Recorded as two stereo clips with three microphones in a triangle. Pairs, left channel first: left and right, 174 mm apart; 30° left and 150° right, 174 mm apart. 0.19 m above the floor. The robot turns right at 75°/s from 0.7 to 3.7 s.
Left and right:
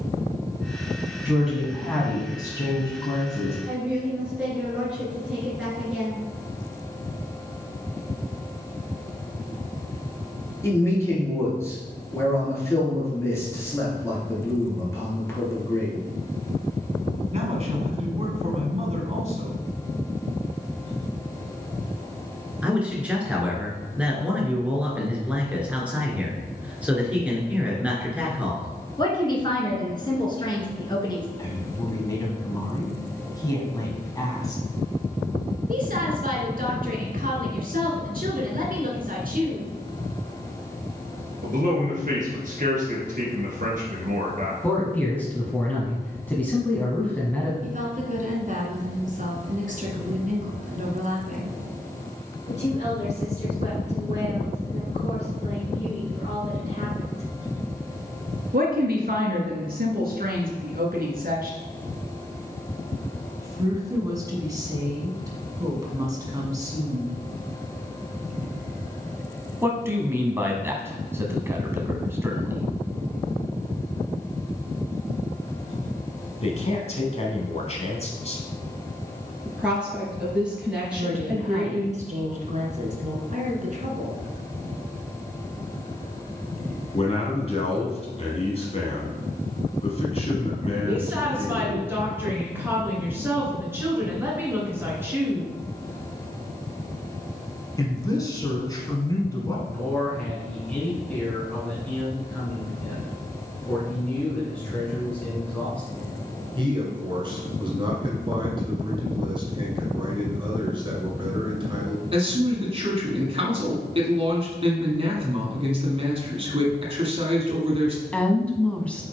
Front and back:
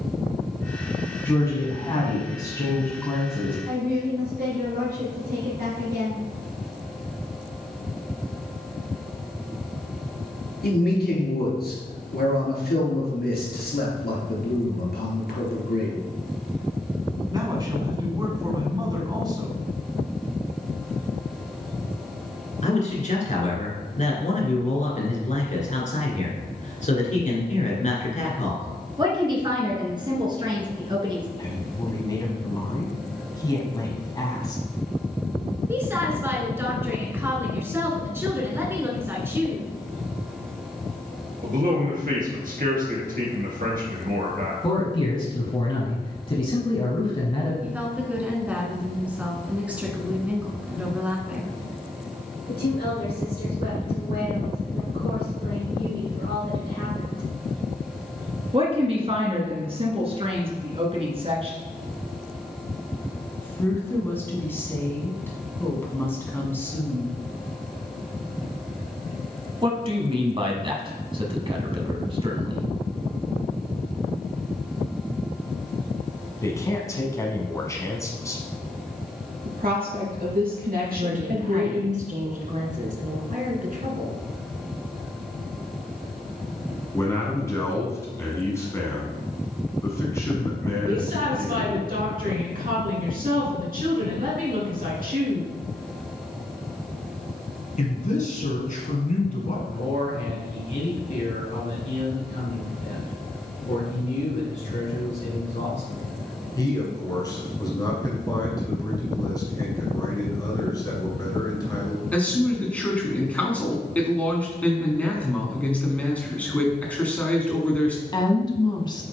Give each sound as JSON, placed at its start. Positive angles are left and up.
{"t": 1.2, "sound": "a woman speaking", "azimuth_deg": -25, "distance_m": 1.5}
{"t": 3.6, "sound": "a woman speaking", "azimuth_deg": -175, "distance_m": 2.5}
{"t": 10.6, "sound": "a man speaking", "azimuth_deg": 15, "distance_m": 3.0}
{"t": 17.3, "sound": "a man speaking", "azimuth_deg": -95, "distance_m": 1.7}
{"t": 22.6, "sound": "a man speaking", "azimuth_deg": -10, "distance_m": 2.0}
{"t": 29.0, "sound": "a woman speaking", "azimuth_deg": 150, "distance_m": 2.5}
{"t": 31.4, "sound": "a woman speaking", "azimuth_deg": 60, "distance_m": 1.7}
{"t": 35.7, "sound": "a woman speaking", "azimuth_deg": -75, "distance_m": 2.0}
{"t": 41.4, "sound": "a man speaking", "azimuth_deg": -125, "distance_m": 3.0}
{"t": 44.6, "sound": "a man speaking", "azimuth_deg": 20, "distance_m": 1.4}
{"t": 47.6, "sound": "a woman speaking", "azimuth_deg": -70, "distance_m": 1.8}
{"t": 52.5, "sound": "a woman speaking", "azimuth_deg": 45, "distance_m": 2.5}
{"t": 58.5, "sound": "a woman speaking", "azimuth_deg": -100, "distance_m": 2.0}
{"t": 63.4, "sound": "a woman speaking", "azimuth_deg": -40, "distance_m": 1.7}
{"t": 69.6, "sound": "a man speaking", "azimuth_deg": -150, "distance_m": 1.2}
{"t": 76.4, "sound": "a man speaking", "azimuth_deg": 90, "distance_m": 1.3}
{"t": 79.5, "sound": "a woman speaking", "azimuth_deg": -175, "distance_m": 3.5}
{"t": 81.0, "sound": "a woman speaking", "azimuth_deg": -125, "distance_m": 1.8}
{"t": 86.9, "sound": "a man speaking", "azimuth_deg": 90, "distance_m": 1.4}
{"t": 90.9, "sound": "a woman speaking", "azimuth_deg": -165, "distance_m": 3.0}
{"t": 97.8, "sound": "a man speaking", "azimuth_deg": 30, "distance_m": 2.0}
{"t": 99.7, "sound": "a man speaking", "azimuth_deg": 10, "distance_m": 1.7}
{"t": 106.6, "sound": "a man speaking", "azimuth_deg": -35, "distance_m": 2.0}
{"t": 112.1, "sound": "a man speaking", "azimuth_deg": -50, "distance_m": 1.8}
{"t": 118.1, "sound": "a woman speaking", "azimuth_deg": 20, "distance_m": 1.1}